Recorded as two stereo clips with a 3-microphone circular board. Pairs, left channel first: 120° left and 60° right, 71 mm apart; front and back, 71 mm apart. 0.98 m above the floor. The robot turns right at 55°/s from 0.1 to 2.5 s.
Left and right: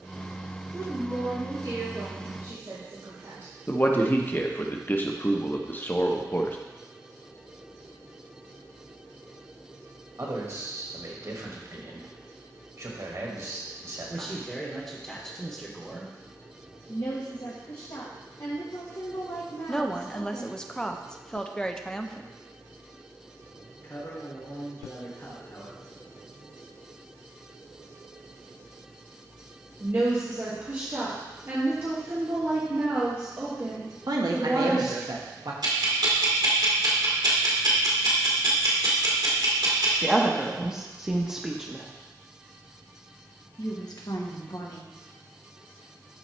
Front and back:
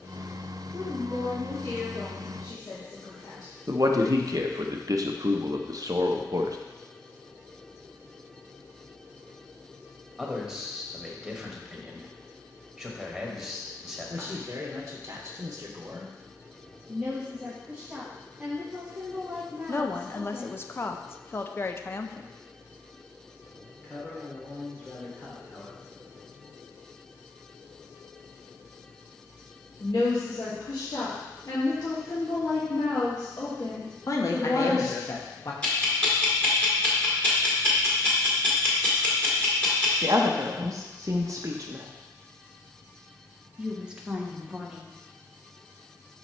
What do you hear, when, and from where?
0.7 s a woman speaking: 125° right, 3.5 m; by 3.5 s 30° right, 3.5 m
3.7 s a man speaking: 175° left, 0.8 m
10.2 s a man speaking: 95° right, 1.6 m
14.1 s a man speaking: 165° right, 1.1 m
16.9 s a woman speaking: 115° left, 1.2 m
19.7 s a woman speaking: 40° left, 0.5 m
23.8 s a man speaking: 75° left, 2.5 m
29.8 s a woman speaking: 10° right, 1.5 m
34.1 s a man speaking: 40° right, 1.1 m
35.6 s ticking: 75° right, 2.0 m
40.0 s a woman speaking: 145° right, 0.6 m
43.6 s a woman speaking: 105° left, 1.1 m